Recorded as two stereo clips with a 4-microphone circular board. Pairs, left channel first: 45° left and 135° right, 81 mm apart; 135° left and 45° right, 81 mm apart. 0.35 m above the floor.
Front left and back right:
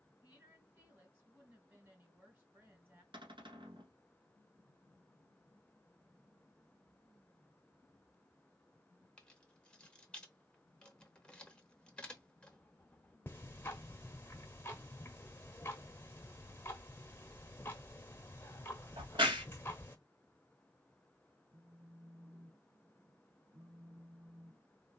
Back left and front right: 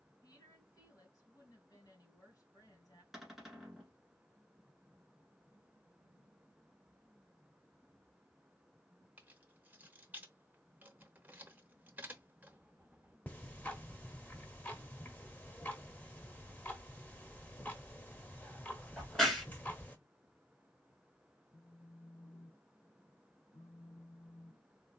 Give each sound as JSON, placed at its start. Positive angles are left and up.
{"t": 0.2, "sound": "a woman speaking", "azimuth_deg": 170, "distance_m": 2.5}
{"t": 3.1, "sound": "a cupboard door", "azimuth_deg": -130, "distance_m": 1.3}
{"t": 9.2, "sound": "keys jangling", "azimuth_deg": -10, "distance_m": 0.8}
{"t": 13.3, "sound": "ticking", "azimuth_deg": 85, "distance_m": 0.9}
{"t": 19.0, "sound": "a crack", "azimuth_deg": -140, "distance_m": 1.9}
{"t": 21.5, "sound": "a phone buzzing", "azimuth_deg": 165, "distance_m": 0.8}